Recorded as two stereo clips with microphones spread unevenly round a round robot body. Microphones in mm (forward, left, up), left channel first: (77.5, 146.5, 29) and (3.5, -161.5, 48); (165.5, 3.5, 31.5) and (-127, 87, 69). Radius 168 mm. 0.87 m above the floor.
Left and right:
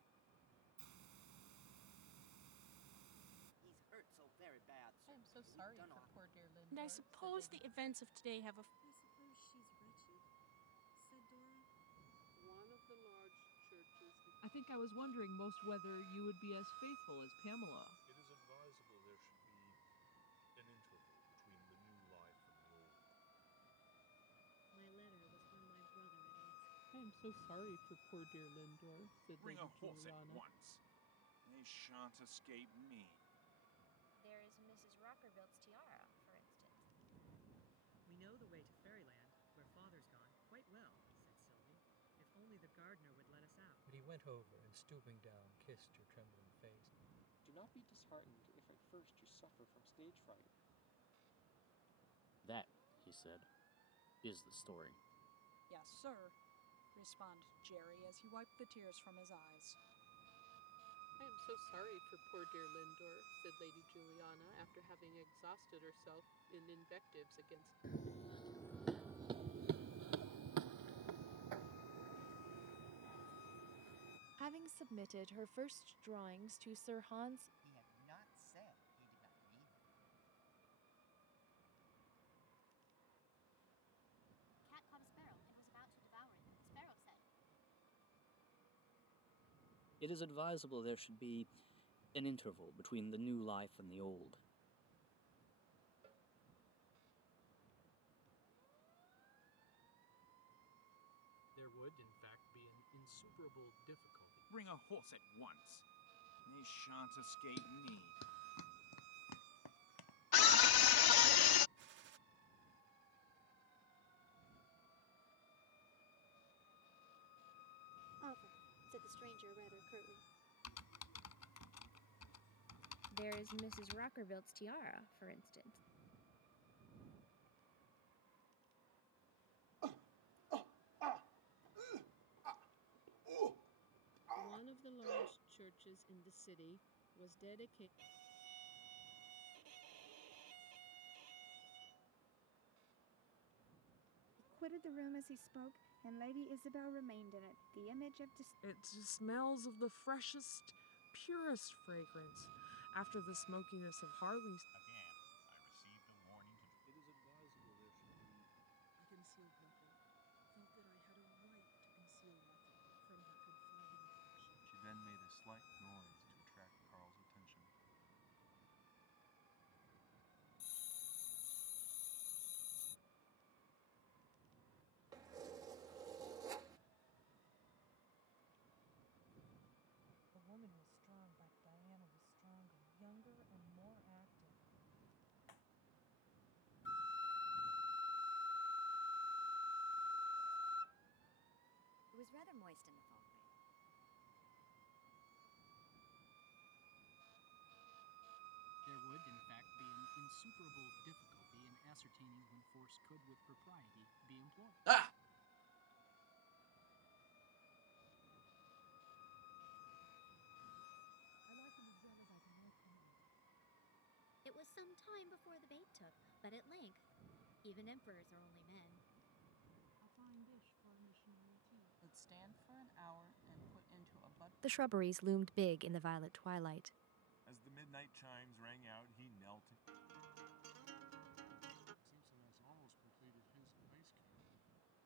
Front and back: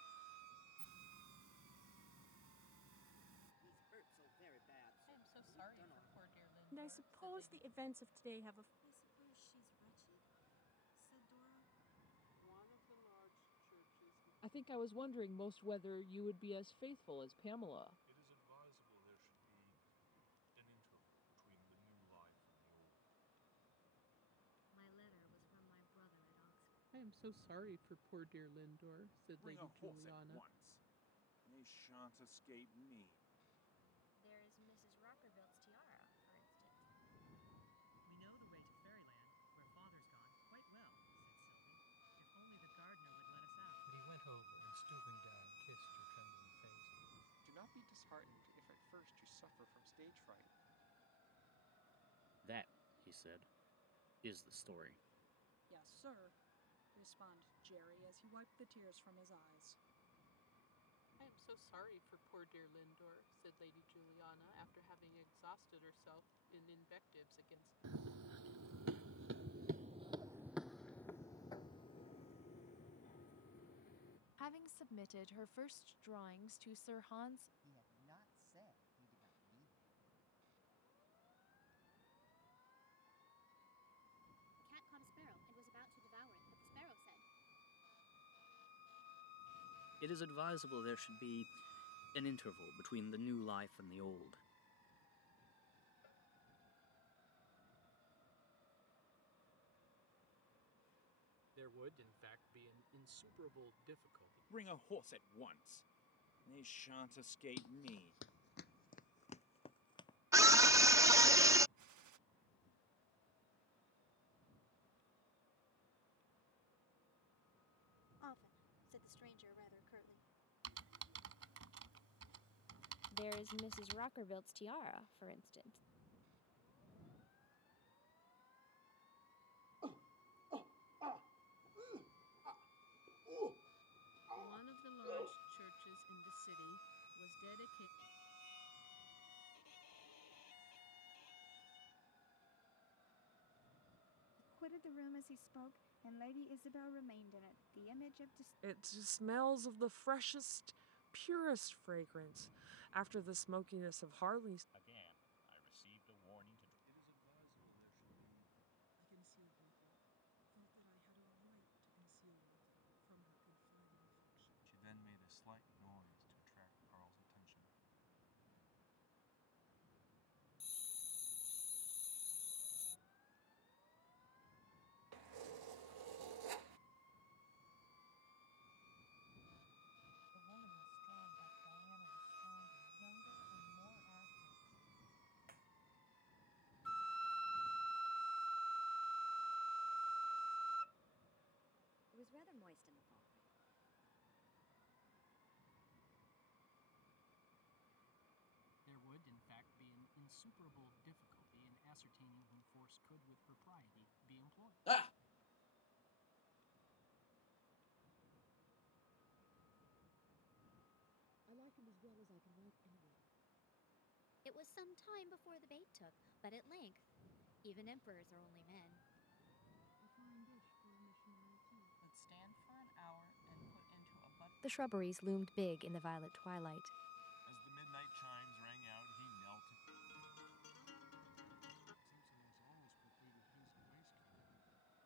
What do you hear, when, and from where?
0.8 s a hiss: 145° right
3.6 s a man speaking: 75° right
5.1 s a woman speaking: 25° right
6.7 s a woman speaking: 110° right
8.8 s a woman speaking: 10° left
12.4 s a woman speaking: 45° right
14.4 s a woman speaking: 50° left
18.1 s a man speaking: 165° right
24.7 s a woman speaking: 10° left
26.9 s a woman speaking: 120° left
29.4 s a man speaking: 95° right
34.2 s a woman speaking: 70° right
38.1 s a man speaking: 165° right
43.9 s a man speaking: 165° right
47.5 s a man speaking: 150° left
52.4 s a man speaking: 130° left
55.7 s a woman speaking: 145° right
61.2 s a woman speaking: 40° right
67.8 s running footsteps: 140° left; by 74.2 s 85° right
74.4 s a woman speaking: 35° right
77.6 s a man speaking: 115° right
84.6 s a woman speaking: 100° left
90.0 s a man speaking: 10° left
96.0 s a cowbell: 30° right
101.6 s a man speaking: 125° left
104.5 s a man speaking: 50° left
107.6 s running footsteps: 20° left; by 110.2 s 60° left
110.3 s a scream: 80° left
111.8 s a gunshot: 160° right
118.2 s a woman speaking: 35° right
120.6 s typing on a keyboard: 125° left
123.1 s a woman speaking: 35° left
129.8 s a shout: 120° right
134.4 s a woman speaking: 5° left
138.0 s a violin: 60° right
144.4 s a woman speaking: 45° right
148.6 s a woman speaking: 120° left
154.7 s a man speaking: 55° left
156.9 s a man speaking: 175° right
159.0 s a woman speaking: 155° right
164.7 s a man speaking: 10° right
170.6 s a bell: 55° left
175.1 s keys jangling: 175° left
180.3 s a woman speaking: 35° right
185.5 s breaking glass: 105° left
186.8 s a flute: 60° left
192.1 s a woman speaking: 105° right
198.9 s a man speaking: 50° right
204.9 s a shout: 80° right
211.5 s a woman speaking: 95° left
214.4 s a woman speaking: 30° left
220.0 s a woman speaking: 135° right
222.0 s a woman speaking: 25° right
224.6 s a woman speaking: 95° right
227.5 s a man speaking: 5° right
229.9 s a guitar: 60° right
232.1 s a man speaking: 60° right